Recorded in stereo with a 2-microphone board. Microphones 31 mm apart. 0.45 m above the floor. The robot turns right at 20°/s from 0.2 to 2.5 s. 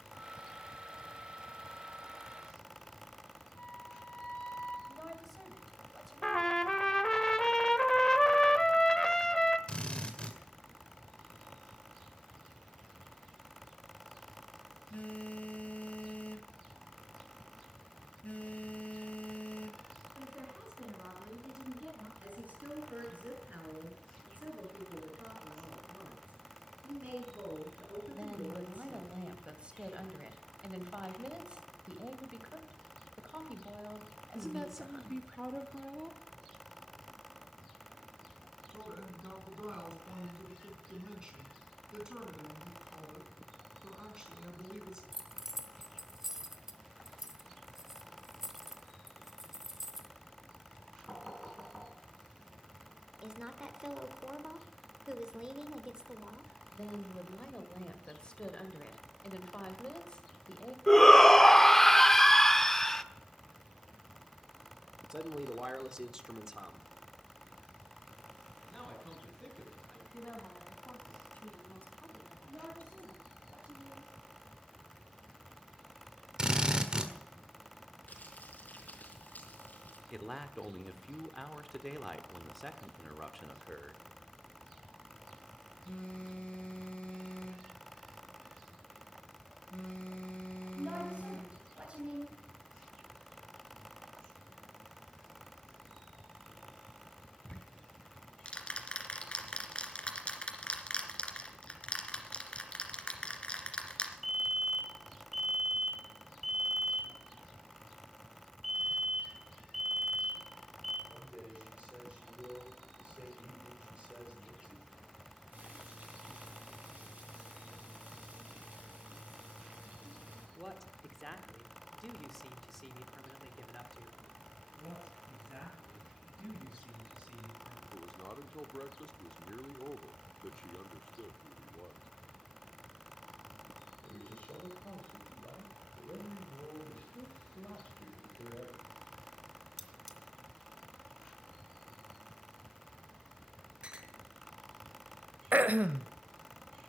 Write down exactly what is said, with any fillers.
Under it, and in five minutes, the egg would be cooked, the coffee boiled, and isn't that something to be proud of, Marla? So, and double dial going into the fifth dimension. The Eternity, we call it. But actually, I believe it's... Is not that fellow Korva, who is leaning against the wall? Then he would light a lamp that stood under it, and in five minutes, the egg... Suddenly, the wireless instruments hum. Now I come to think of it, I... You know how that performance is truly most public. You are the same. What do you... It lacked only a few hours to daylight when the second interruption occurred. Mm. Mm. No, what do you mean? What exactly do you seem to see me permanently given up to? What exactly do you seem to see me permanently? It was not until breakfast was nearly over that she understood who he was. There is a sort of concept, right? The way we grow is still philosophy forever.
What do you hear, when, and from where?
3.5 s a flute: 65° left (ahead or behind), 5 m
4.9 s a woman speaking: centre (ahead or behind), 3 m
6.2 s a trumpet: 15° left (ahead or behind), 0.7 m
9.7 s a drill: 35° left (ahead or behind), 2 m
14.9 s a phone buzzing: 60° left (ahead or behind), 0.8 m
20.2 s a woman speaking: 30° right (ahead or behind), 5 m
22.2 s a woman speaking: 70° right (ahead or behind), 6 m
28.1 s a woman speaking: 40° right (ahead or behind), 2.0 m
34.4 s a woman speaking: 15° right (ahead or behind), 1.0 m
38.7 s a woman speaking: 25° right (ahead or behind), 4 m
45.1 s keys jangling: 15° right (ahead or behind), 1.1 m
51.1 s knocking: centre (ahead or behind), 3 m
53.2 s a woman speaking: 30° right (ahead or behind), 1.6 m
56.7 s a woman speaking: 30° left (ahead or behind), 1.8 m
60.9 s a shout: 15° left (ahead or behind), 0.8 m
65.1 s a man speaking: 25° right (ahead or behind), 1.1 m
68.6 s a man speaking: 5° left (ahead or behind), 5 m
70.1 s a woman speaking: 60° left (ahead or behind), 3 m
72.4 s a woman speaking: 55° right (ahead or behind), 8 m
76.4 s a drill: 30° right (ahead or behind), 1.7 m
78.1 s crumpling: 75° left (ahead or behind), 4.5 m
80.1 s a man speaking: centre (ahead or behind), 1.1 m
85.8 s a phone buzzing: 40° left (ahead or behind), 3 m
90.8 s a woman speaking: 40° right (ahead or behind), 3.5 m
97.5 s ticking: 40° left (ahead or behind), 2 m
104.2 s a fire alarm: 5° right (ahead or behind), 3 m
111.1 s a man speaking: 45° right (ahead or behind), 8 m
115.5 s boiling: 70° right (ahead or behind), 8.5 m
120.6 s a man speaking: 5° left (ahead or behind), 1.3 m
124.8 s a man speaking: 30° right (ahead or behind), 7.5 m
127.9 s a man speaking: 25° left (ahead or behind), 0.8 m
134.0 s a man speaking: 55° left (ahead or behind), 2.5 m
139.8 s cutlery clinking: 5° left (ahead or behind), 1.5 m
143.8 s a clink: 40° right (ahead or behind), 1.1 m
145.5 s throat clearing: 85° right, 0.6 m